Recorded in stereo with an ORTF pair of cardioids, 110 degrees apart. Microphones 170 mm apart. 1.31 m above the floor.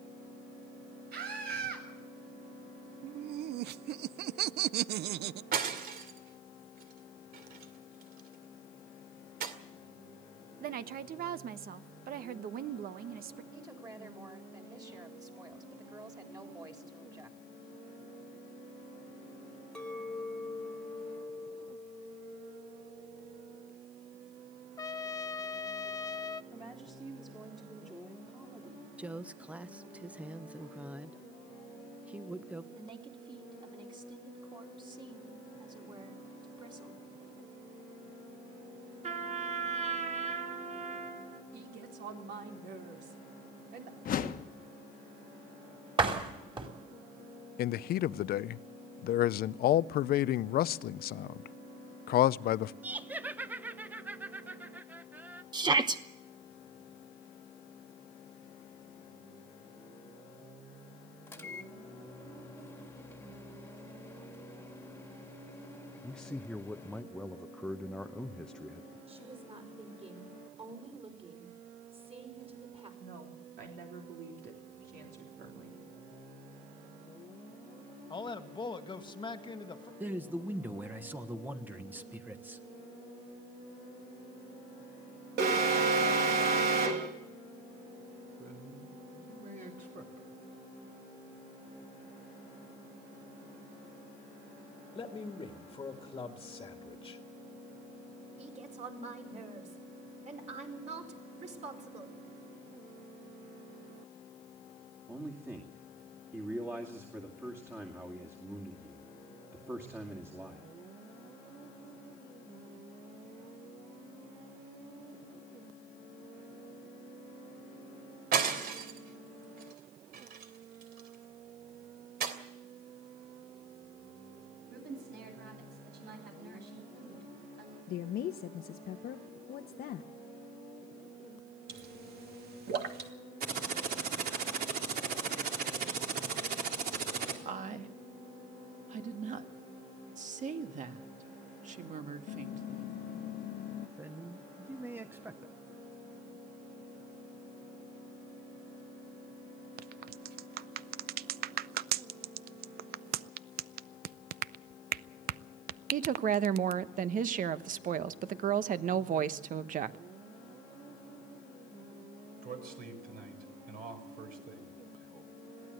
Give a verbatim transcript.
Then I tried to rouse myself, but I heard the wind blowing and a spring. He took rather more than his share of the spoils, but the girls had no voice to object. Her Majesty was going to enjoy the holiday. Joes clasped his hands and cried. He would go. The naked feet of an extended corpse seemed, as it were, to bristle. He gets on my nerves. And in the heat of the day, there is an all-pervading rustling sound caused by the... Shit! We see here what might well have occurred in our own history. She was not thinking, only looking, seeing into the past. No, I never believed it, she answered firmly. I'll let a bullet go smack into the... There is the window where I saw the wandering spirits. Let me ring for a club sandwich. He gets on my nerves, and I'm not responsible. Only think, he realizes for the first time how he has wounded you, the first time in his life. Snared rabbits that she might have nourishing food. Dear me, said Missus Pepper, what's that? I... I did not say that, she murmured faintly. Then you may expect it. He took rather more than his share of the spoils, but the girls had no voice to object. Short sleep tonight, and off first thing.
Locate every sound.
1.1 s a scream: 65° right, 6 m
3.0 s laughter: 65° right, 0.5 m
5.5 s breaking glass: 60° right, 2.5 m
10.6 s a woman speaking: 55° right, 1.1 m
13.5 s a woman speaking: 20° right, 3.5 m
19.8 s a clink: 5° left, 1.5 m
24.8 s a trumpet: 20° left, 0.6 m
26.5 s a woman speaking: 25° right, 3.5 m
29.0 s a woman speaking: 5° right, 1.0 m
32.8 s a woman speaking: 25° right, 3 m
39.0 s a trumpet: 40° right, 3.5 m
41.5 s a woman speaking: 70° right, 3.5 m
44.0 s a whoosh: 55° left, 1.3 m
46.0 s a door slam: 30° right, 4 m
47.6 s a man speaking: 60° left, 0.6 m
52.8 s laughter: 10° right, 1.0 m
55.5 s a shout: 25° right, 0.9 m
61.3 s a microwave: 15° left, 1.9 m
66.0 s a man speaking: 5° left, 0.8 m
69.1 s a woman speaking: 35° right, 5.5 m
73.0 s a woman speaking: 65° right, 3.5 m
78.1 s a man speaking: 25° left, 1.9 m
80.0 s a man speaking: 10° right, 1.4 m
85.4 s an alarm: 70° right, 4 m
88.4 s a man speaking: 50° right, 3 m
95.0 s a man speaking: 25° left, 1.7 m
98.4 s a woman speaking: 40° right, 5 m
105.1 s a man speaking: 15° right, 2.5 m
118.3 s breaking glass: 60° right, 3 m
124.7 s a woman speaking: 70° right, 10 m
127.9 s a woman speaking: 65° left, 1.0 m
131.7 s a pop: 60° right, 2.5 m
133.4 s typing on a keyboard: 55° right, 3.5 m
137.4 s a woman speaking: 45° right, 1.7 m
142.3 s typing on a keyboard: 65° left, 0.7 m
144.0 s a man speaking: 10° right, 0.8 m
149.8 s a crack: 60° right, 0.6 m
155.9 s a woman speaking: 50° right, 1.1 m
162.4 s a man speaking: 55° right, 5 m